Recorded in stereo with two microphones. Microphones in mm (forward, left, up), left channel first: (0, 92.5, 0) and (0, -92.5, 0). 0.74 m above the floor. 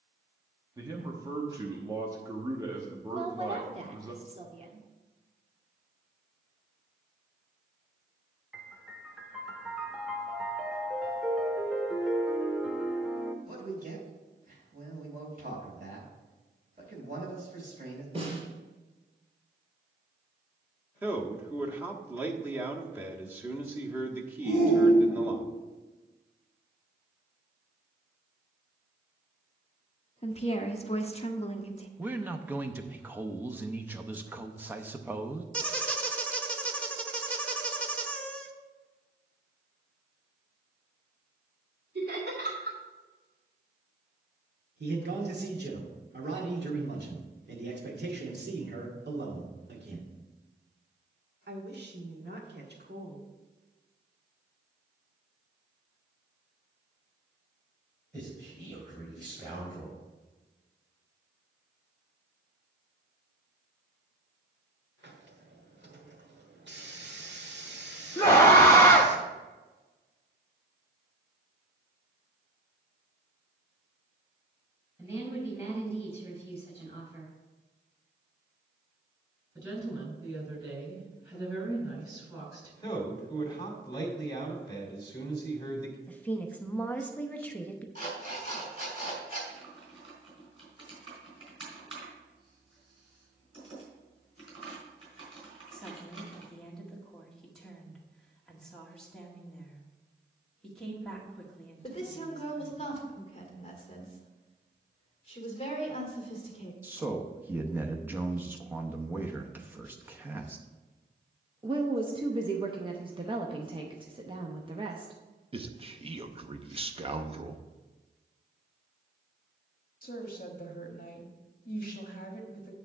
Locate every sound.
0.8 s a man speaking: 20° right (ahead or behind), 0.9 m
3.1 s a woman speaking: 35° right (ahead or behind), 1.3 m
8.5 s a piano: 5° right (ahead or behind), 0.9 m
13.4 s a man speaking: 50° right (ahead or behind), 3.5 m
18.1 s a snare drum: 30° right (ahead or behind), 4 m
21.0 s a man speaking: 10° right (ahead or behind), 1.1 m
24.4 s a shout: 40° right (ahead or behind), 4.5 m
30.2 s a woman speaking: 35° left (ahead or behind), 0.7 m
32.0 s a man speaking: 10° right (ahead or behind), 0.6 m
35.5 s a squeak: 5° left (ahead or behind), 0.8 m
42.0 s laughter: 65° right (ahead or behind), 2.5 m
44.8 s a man speaking: 65° right (ahead or behind), 1.9 m
51.5 s a woman speaking: 65° right (ahead or behind), 1.6 m
58.1 s a man speaking: 20° right (ahead or behind), 3 m
65.0 s a hiss: 70° right (ahead or behind), 1.3 m
68.2 s a scream: 15° left (ahead or behind), 0.7 m
75.0 s a woman speaking: 20° right (ahead or behind), 4.5 m
79.5 s a woman speaking: 20° right (ahead or behind), 4 m
82.8 s a man speaking: 25° left (ahead or behind), 2 m
86.1 s a woman speaking: 10° left (ahead or behind), 0.7 m
88.0 s an alarm clock: 50° right (ahead or behind), 3 m
89.5 s typing on a keyboard: 30° right (ahead or behind), 4 m
95.7 s a woman speaking: 5° left (ahead or behind), 1.9 m
101.8 s a woman speaking: 30° left (ahead or behind), 1.8 m
106.8 s a man speaking: 10° right (ahead or behind), 0.8 m
111.6 s a woman speaking: 25° right (ahead or behind), 0.7 m
115.5 s a man speaking: 30° right (ahead or behind), 0.6 m
120.0 s a woman speaking: 50° left (ahead or behind), 1.3 m